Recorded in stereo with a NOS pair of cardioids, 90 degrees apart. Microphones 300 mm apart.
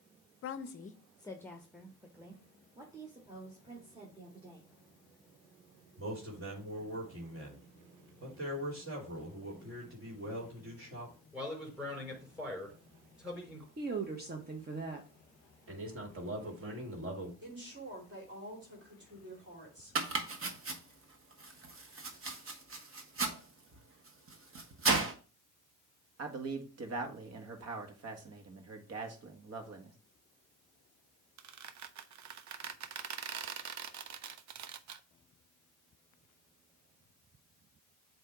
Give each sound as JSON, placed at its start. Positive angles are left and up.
{"t": 0.4, "sound": "a woman speaking", "azimuth_deg": 50, "distance_m": 0.5}
{"t": 6.0, "sound": "a man speaking", "azimuth_deg": -45, "distance_m": 2.5}
{"t": 11.3, "sound": "a man speaking", "azimuth_deg": -5, "distance_m": 4.0}
{"t": 13.8, "sound": "a woman speaking", "azimuth_deg": -35, "distance_m": 1.0}
{"t": 15.7, "sound": "a man speaking", "azimuth_deg": -45, "distance_m": 2.5}
{"t": 17.4, "sound": "a woman speaking", "azimuth_deg": -35, "distance_m": 3.0}
{"t": 19.9, "sound": "chopping", "azimuth_deg": -45, "distance_m": 1.3}
{"t": 26.2, "sound": "a man speaking", "azimuth_deg": -55, "distance_m": 1.6}
{"t": 31.4, "sound": "a squeak", "azimuth_deg": -70, "distance_m": 0.7}